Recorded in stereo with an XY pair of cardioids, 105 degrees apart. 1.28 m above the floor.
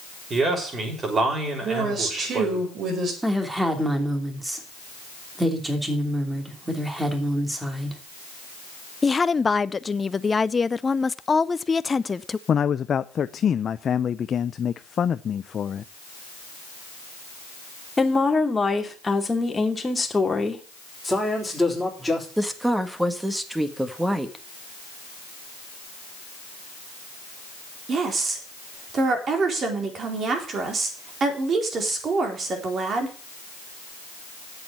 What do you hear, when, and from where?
0.3 s a man speaking: 40° right, 6 m
1.6 s a woman speaking: 55° right, 5 m
3.2 s a woman speaking: 15° right, 3 m
9.0 s a woman speaking: 25° left, 0.5 m
12.5 s a man speaking: 45° left, 0.5 m
18.0 s a woman speaking: 15° left, 2.5 m
21.0 s a man speaking: straight ahead, 4 m
22.4 s a woman speaking: 10° right, 1.7 m
27.9 s a woman speaking: 50° right, 4 m